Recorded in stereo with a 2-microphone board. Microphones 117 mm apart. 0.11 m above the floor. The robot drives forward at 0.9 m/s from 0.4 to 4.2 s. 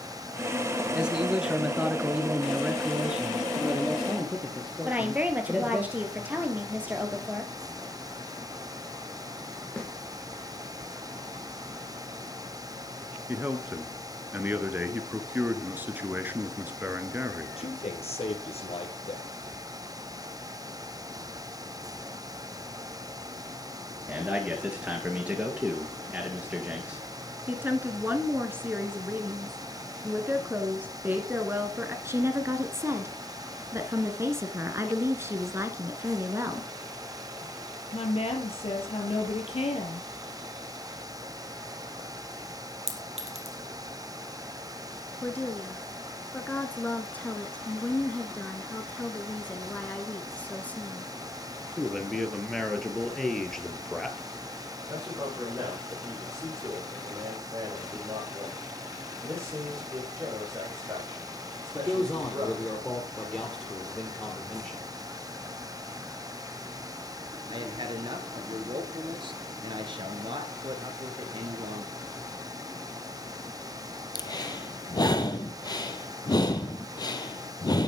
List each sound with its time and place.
0.9 s a man speaking: 5° right (ahead or behind), 1.7 m
4.8 s a woman speaking: 15° right (ahead or behind), 2 m
9.8 s a snare drum: 10° left (ahead or behind), 2 m
13.3 s a man speaking: 15° right (ahead or behind), 1.2 m
17.6 s a man speaking: 60° left (ahead or behind), 3 m
24.1 s a man speaking: 10° right (ahead or behind), 2 m
27.5 s a woman speaking: 15° right (ahead or behind), 1.7 m
32.0 s a woman speaking: 25° right (ahead or behind), 1.4 m
37.9 s a woman speaking: 60° left (ahead or behind), 3 m
42.9 s a clink: 65° right (ahead or behind), 2.5 m
45.2 s a woman speaking: 15° left (ahead or behind), 1.2 m
51.8 s a man speaking: 5° left (ahead or behind), 2 m
54.9 s a man speaking: 25° right (ahead or behind), 7 m
61.7 s a man speaking: 10° left (ahead or behind), 2.5 m
67.5 s a man speaking: 45° right (ahead or behind), 2 m
74.2 s breathing: 35° left (ahead or behind), 0.9 m